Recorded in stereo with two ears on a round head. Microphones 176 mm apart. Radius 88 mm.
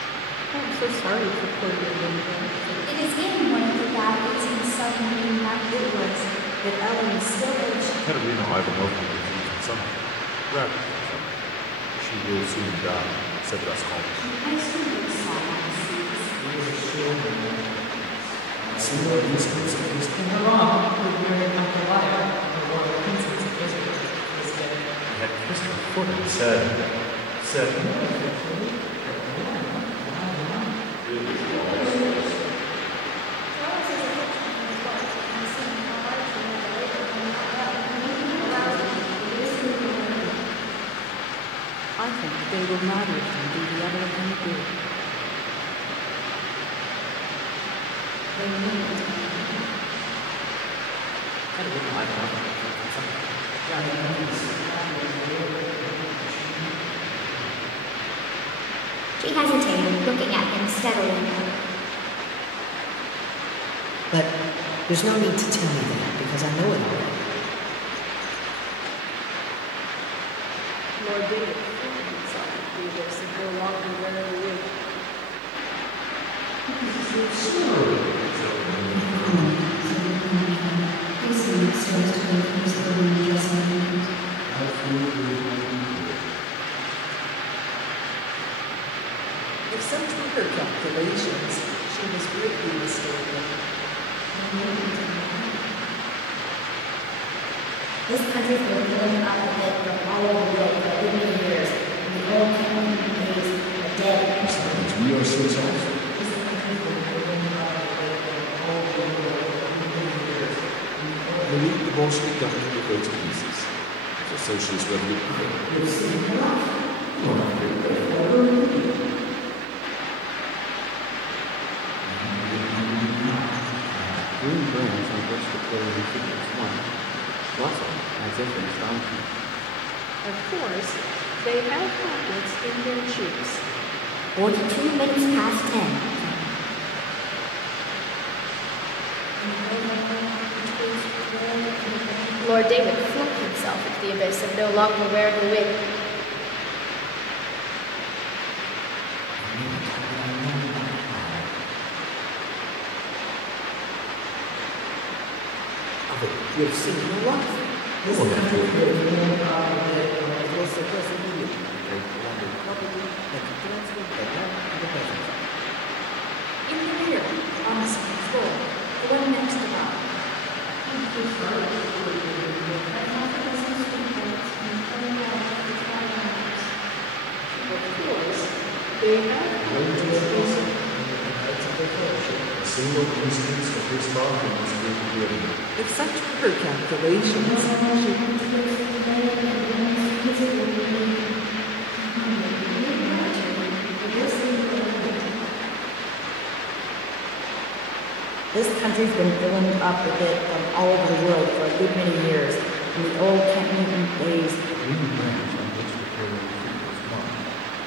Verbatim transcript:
Oh, I'm so sorry for poor Linda. It is in one of the valleys in southern Mountain. It was, but Ellen is still aged. How do we know? I have a milk disease in summer. Right. She will soon die, said Raskolnikov. I assume you saw my disease. He was assured of I see no instance of this. In her wrong, with Mary Pantalaya, the royal princess of Israel, was dead. He had kissed her foot and said, said, I think they will neither of them do the other any good. They need it. I don't know, I don't know. Yeah, she hesitated, looking at him steadily. But there's no need to tell me that, because I know it already. Lord David fooled himself to do this and no longer where he lived. If some to her calculations, she was greatly mistaken. This country has been filling up with it for all over the world for many years, and the old common days are dead. Besides, we are six also. This country has been filling up with it for all over the world for many years. The lead the Bolshevik government will go to pieces. The socialist revolution. You've seen enough. You're not very good. Green brands on which the player who figures one. Russell, as if in astonishment. Of course, they have pockets in their cheeks. Forty-two minutes past ten. Lord David flung himself into the abyss of no longer wearing a wig. You have seen no life. This is not good. It was suppressed immediately. They plundered property and transferred the land to the peasants. In the rear, on the second floor, the one next to Bob. I'm so sorry. I thought it was his reports and pulling out the triangles. Of course, they have pockets. A single instance of his father was given. If such were her calculations, she This country's been filling up with it from all over the world for a good many years, in the old Kent Newton days.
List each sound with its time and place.
0.5 s a woman speaking: 10° right (ahead or behind), 0.9 m; by 2.8 s 25° right (ahead or behind), 1.9 m
2.9 s a woman speaking: 5° left (ahead or behind), 3 m
5.7 s a woman speaking: 10° left (ahead or behind), 1.4 m
8.0 s a man speaking: 15° left (ahead or behind), 0.9 m
14.1 s a woman speaking: 15° left (ahead or behind), 3.5 m
16.4 s a man speaking: 35° right (ahead or behind), 5 m
18.7 s a man speaking: 25° left (ahead or behind), 1.8 m
20.2 s a woman speaking: 50° left (ahead or behind), 2.5 m
25.1 s a man speaking: 10° right (ahead or behind), 1.8 m
27.8 s a man speaking: 5° left (ahead or behind), 3.5 m
31.1 s a man speaking: 25° left (ahead or behind), 5.5 m
33.5 s a woman speaking: 10° right (ahead or behind), 2.0 m
37.9 s a woman speaking: 20° left (ahead or behind), 3.5 m
42.0 s a woman speaking: 15° left (ahead or behind), 0.8 m
48.3 s a woman speaking: 30° right (ahead or behind), 1.7 m
51.5 s a man speaking: 10° right (ahead or behind), 1.4 m
53.7 s a man speaking: 80° left, 5 m
59.2 s a woman speaking: 5° left (ahead or behind), 1.8 m
64.1 s a man speaking: 30° left (ahead or behind), 1.2 m
71.0 s a woman speaking: 15° right (ahead or behind), 0.8 m
76.7 s a man speaking: 55° left (ahead or behind), 4 m
78.6 s a woman speaking: 20° left (ahead or behind), 4.5 m
84.5 s a man speaking: 35° right (ahead or behind), 3.5 m
89.7 s a woman speaking: 20° right (ahead or behind), 1.3 m
94.2 s a woman speaking: 75° left (ahead or behind), 4.5 m
98.1 s a woman speaking: centre (ahead or behind), 4.5 m
104.4 s a man speaking: 30° left (ahead or behind), 1.6 m
106.1 s a woman speaking: 75° left (ahead or behind), 4.5 m
111.5 s a man speaking: 20° left (ahead or behind), 0.9 m
115.2 s a man speaking: 50° left (ahead or behind), 5.5 m
122.0 s a man speaking: 35° left (ahead or behind), 5 m
124.3 s a man speaking: 25° right (ahead or behind), 0.8 m
130.2 s a woman speaking: 5° left (ahead or behind), 0.8 m
134.4 s a woman speaking: 10° right (ahead or behind), 1.2 m
139.4 s a woman speaking: 45° left (ahead or behind), 1.5 m
142.4 s a woman speaking: centre (ahead or behind), 1.1 m
149.4 s a man speaking: 30° right (ahead or behind), 2.5 m
156.1 s a man speaking: 25° right (ahead or behind), 1.2 m
158.0 s a woman speaking: 70° left (ahead or behind), 4.5 m
160.4 s a man speaking: 30° left (ahead or behind), 1.0 m
166.7 s a woman speaking: 55° right (ahead or behind), 1.2 m
170.8 s a woman speaking: 5° left (ahead or behind), 5.5 m
172.9 s a woman speaking: 20° left (ahead or behind), 4 m
177.7 s a woman speaking: 35° right (ahead or behind), 1.4 m
179.6 s a man speaking: 40° left (ahead or behind), 1.8 m
182.6 s a man speaking: 25° right (ahead or behind), 1.1 m
185.8 s a woman speaking: 10° right (ahead or behind), 0.8 m
187.2 s a woman speaking: 50° left (ahead or behind), 4 m
192.7 s a woman speaking: 55° left (ahead or behind), 3.5 m
198.5 s a woman speaking: 15° right (ahead or behind), 1.0 m
204.7 s a man speaking: 40° left (ahead or behind), 1.4 m